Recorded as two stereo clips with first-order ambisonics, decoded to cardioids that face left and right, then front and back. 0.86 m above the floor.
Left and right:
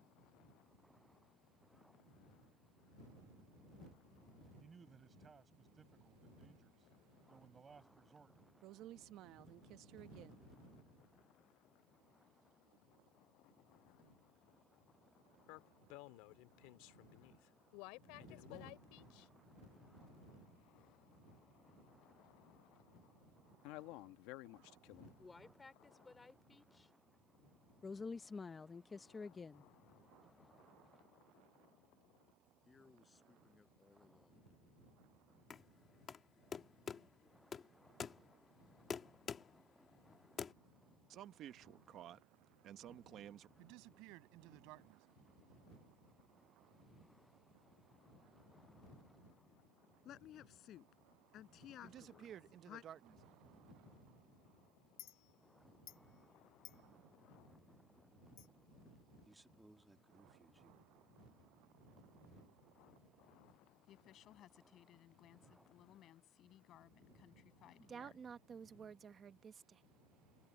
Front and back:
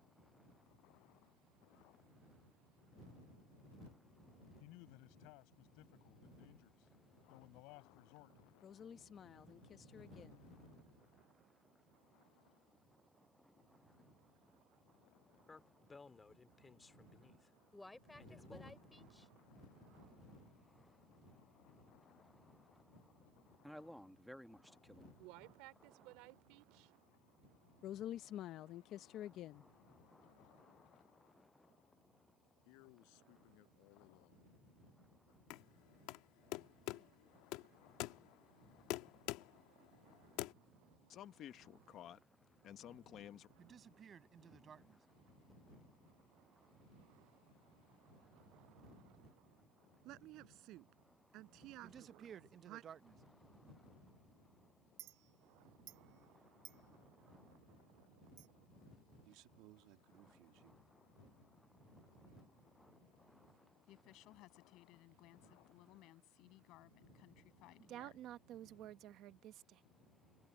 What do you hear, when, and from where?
4.6 s a man speaking: 15° right
8.6 s a woman speaking: 60° right
15.5 s a man speaking: 80° left
17.7 s a woman speaking: 85° left
23.6 s a man speaking: 90° left
25.2 s a woman speaking: 165° left
27.8 s a woman speaking: 20° left
32.6 s a man speaking: 15° left
35.5 s knocking: 25° left
41.1 s a man speaking: 45° right
43.6 s a man speaking: 115° right
50.0 s a woman speaking: 140° left
51.8 s a man speaking: 135° right
55.0 s a clink: 135° left
59.2 s a man speaking: 175° right
63.9 s a woman speaking: 40° left
67.8 s a woman speaking: 150° right